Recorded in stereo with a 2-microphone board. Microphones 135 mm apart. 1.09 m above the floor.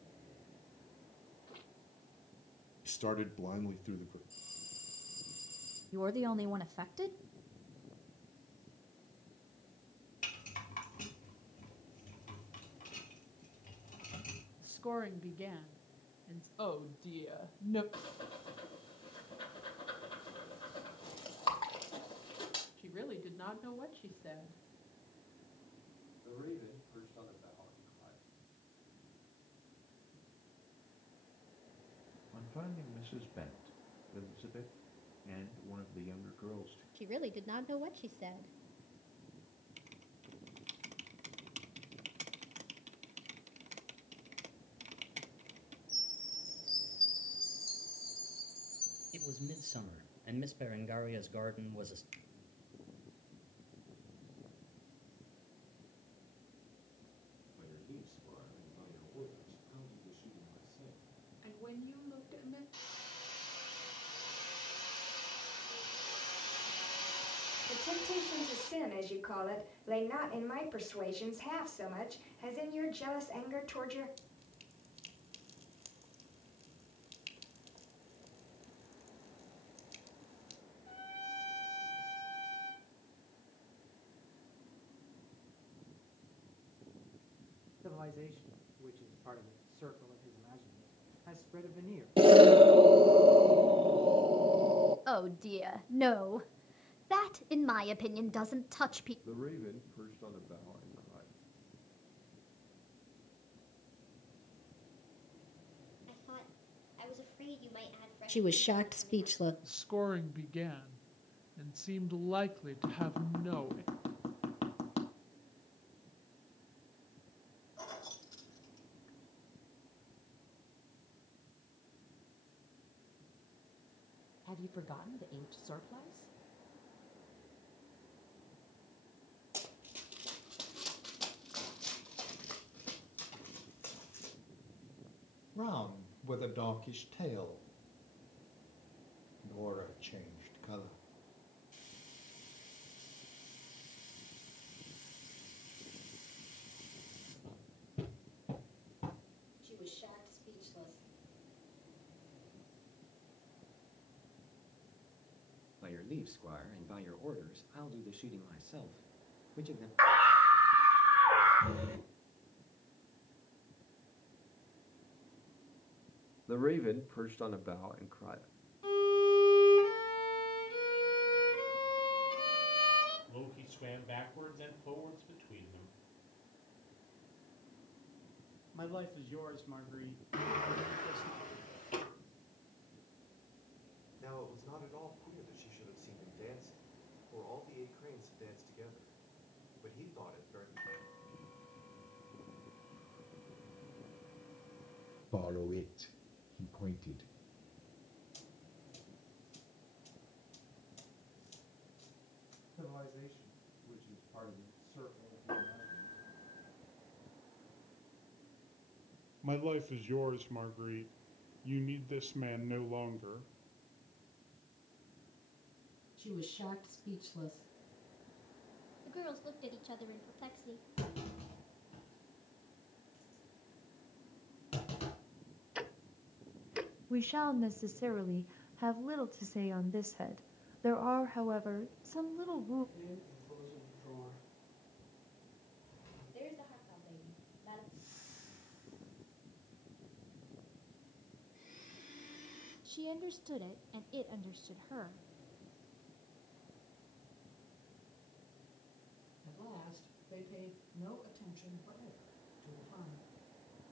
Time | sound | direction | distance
1.4 | footsteps | 30° left (ahead or behind) | 8 m
2.9 | a man speaking | 60° left (ahead or behind) | 1.0 m
4.3 | a bell | 50° left (ahead or behind) | 4.5 m
5.9 | a woman speaking | 25° right (ahead or behind) | 0.7 m
10.2 | a rattle | 80° left | 3 m
14.6 | a woman speaking | 15° right (ahead or behind) | 1.0 m
16.6 | a woman speaking | 45° left (ahead or behind) | 1.0 m
17.9 | breathing | 40° left (ahead or behind) | 2 m
22.8 | a woman speaking | 10° left (ahead or behind) | 1.8 m
26.2 | a man speaking | 25° left (ahead or behind) | 7.5 m
32.3 | a man speaking | 10° left (ahead or behind) | 1.2 m
37.0 | a woman speaking | 65° right (ahead or behind) | 0.6 m
39.8 | writing | 60° right (ahead or behind) | 0.5 m
45.9 | a chime | 40° left (ahead or behind) | 3.5 m
49.1 | a man speaking | 80° right | 0.9 m
52.1 | a finger snap | 60° right (ahead or behind) | 0.8 m
57.6 | a man speaking | 30° left (ahead or behind) | 7.5 m
61.4 | a woman speaking | 25° left (ahead or behind) | 3 m
62.7 | hammering | 35° left (ahead or behind) | 8 m
67.7 | a woman speaking | 5° left (ahead or behind) | 4.5 m
74.2 | dripping | 45° right (ahead or behind) | 1.2 m
80.9 | a trumpet | 50° left (ahead or behind) | 2 m
87.8 | a man speaking | 15° right (ahead or behind) | 1.3 m
92.2 | an explosion | 40° right (ahead or behind) | 0.7 m
95.1 | a woman speaking | 5° right (ahead or behind) | 0.6 m
99.2 | a man speaking | 10° left (ahead or behind) | 1.0 m
106.1 | a woman speaking | 55° left (ahead or behind) | 2.5 m
108.3 | a woman speaking | 65° left (ahead or behind) | 0.7 m
109.6 | a woman speaking | 5° right (ahead or behind) | 0.8 m
112.8 | tapping | 55° left (ahead or behind) | 1.4 m
117.8 | keys jangling | 30° left (ahead or behind) | 1.6 m
124.5 | a woman speaking | 35° left (ahead or behind) | 1.1 m
129.5 | running footsteps | 20° right (ahead or behind) | 1.6 m
133.3 | tapping | 60° left (ahead or behind) | 5.5 m
135.6 | a man speaking | 55° left (ahead or behind) | 1.8 m
141.7 | frying | 75° left (ahead or behind) | 2.5 m
147.4 | footsteps | 45° left (ahead or behind) | 5 m
149.6 | a woman speaking | 45° left (ahead or behind) | 6.5 m
155.8 | a man speaking | 10° right (ahead or behind) | 1.6 m
160.0 | a scream | 20° right (ahead or behind) | 3 m
166.5 | a man speaking | 15° left (ahead or behind) | 1.2 m
168.8 | a violin | 40° left (ahead or behind) | 2.5 m
173.3 | a man speaking | 70° left (ahead or behind) | 4 m
178.7 | a man speaking | 35° left (ahead or behind) | 2 m
180.3 | a sliding door | 75° left (ahead or behind) | 2 m
184.2 | a man speaking | 20° left (ahead or behind) | 3.5 m
190.8 | a microwave | 10° left (ahead or behind) | 3 m
195.3 | a man speaking | 35° left (ahead or behind) | 0.7 m
198.3 | a dropped coin | 55° left (ahead or behind) | 2 m
202.8 | a man speaking | 45° left (ahead or behind) | 7 m
205.5 | a piano | 30° left (ahead or behind) | 7.5 m
209.4 | a man speaking | 60° right (ahead or behind) | 0.8 m
216.2 | a woman speaking | 40° left (ahead or behind) | 8 m
219.1 | a woman speaking | 40° left (ahead or behind) | 1.7 m
221.0 | a clunk | 50° left (ahead or behind) | 4 m
225.8 | ticking | 10° right (ahead or behind) | 0.8 m
227.1 | a woman speaking | 15° right (ahead or behind) | 0.9 m
232.9 | a drawer | 20° left (ahead or behind) | 4 m
236.3 | a woman speaking | 80° left | 5.5 m
237.9 | a whoosh | 15° right (ahead or behind) | 5.5 m
241.5 | a blender | 85° left | 4.5 m
242.8 | a woman speaking | 30° right (ahead or behind) | 0.6 m
249.4 | a woman speaking | 40° left (ahead or behind) | 5 m